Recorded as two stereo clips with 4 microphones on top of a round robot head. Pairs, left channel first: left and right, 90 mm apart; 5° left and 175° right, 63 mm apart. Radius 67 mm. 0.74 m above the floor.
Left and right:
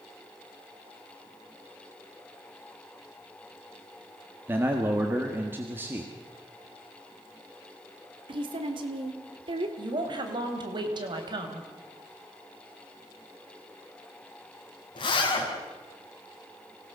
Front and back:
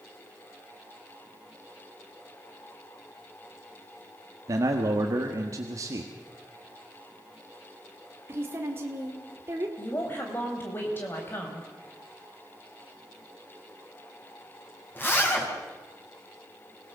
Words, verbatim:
Then I lowered her into the seat. But he said unto me, You won't have long to wait till I come.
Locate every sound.
4.5 s a man speaking: 155° right, 1.6 m
8.3 s a woman speaking: 115° right, 2 m
9.8 s a woman speaking: 60° right, 3.5 m
14.9 s a zipper: 60° left, 4.5 m